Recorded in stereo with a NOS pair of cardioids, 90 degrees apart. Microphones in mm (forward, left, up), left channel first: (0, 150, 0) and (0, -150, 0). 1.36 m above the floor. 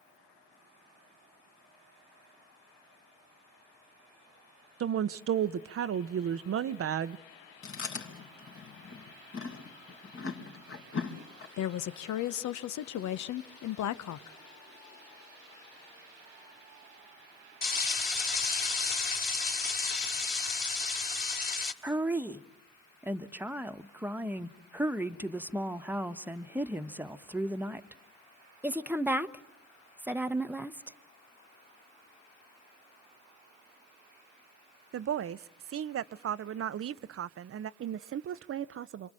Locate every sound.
4.8 s a woman speaking: 50° right, 0.7 m
7.6 s chewing: 50° left, 3.5 m
11.6 s a woman speaking: 70° left, 1.1 m
17.6 s frying: 30° left, 3 m
21.8 s a woman speaking: 5° right, 1.3 m
28.6 s a woman speaking: 5° right, 0.9 m
34.9 s a woman speaking: 50° right, 0.7 m
37.8 s a woman speaking: 45° right, 0.5 m